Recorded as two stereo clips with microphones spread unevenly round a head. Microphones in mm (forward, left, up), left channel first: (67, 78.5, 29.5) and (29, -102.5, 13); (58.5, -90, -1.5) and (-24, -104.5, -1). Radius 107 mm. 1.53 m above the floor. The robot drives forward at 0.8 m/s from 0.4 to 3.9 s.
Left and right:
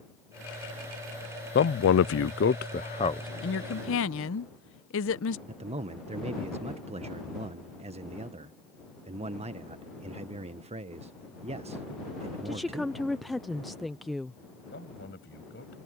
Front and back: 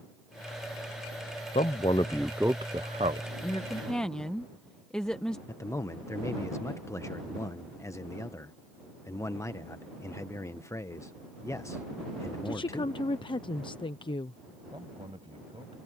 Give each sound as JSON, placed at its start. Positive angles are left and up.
{"t": 1.6, "sound": "a man speaking", "azimuth_deg": 45}
{"t": 3.4, "sound": "a woman speaking", "azimuth_deg": 65}
{"t": 5.5, "sound": "a man speaking", "azimuth_deg": -45}
{"t": 12.4, "sound": "a woman speaking", "azimuth_deg": -10}
{"t": 14.7, "sound": "a man speaking", "azimuth_deg": 125}